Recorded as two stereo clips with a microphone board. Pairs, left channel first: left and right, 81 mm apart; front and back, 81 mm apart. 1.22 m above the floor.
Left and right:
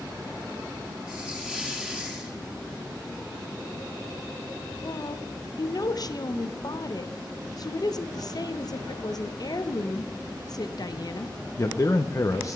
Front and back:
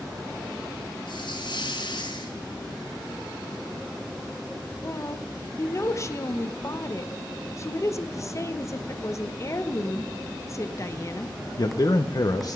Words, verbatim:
Well, you know she only bought it, so it isn't the same as if it was an heirloom, said Diana. Yet there in Paris,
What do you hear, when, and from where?
1.1 s a hiss: 10° right, 3 m
4.8 s a woman speaking: 55° left, 0.7 m
11.6 s a man speaking: 40° left, 0.6 m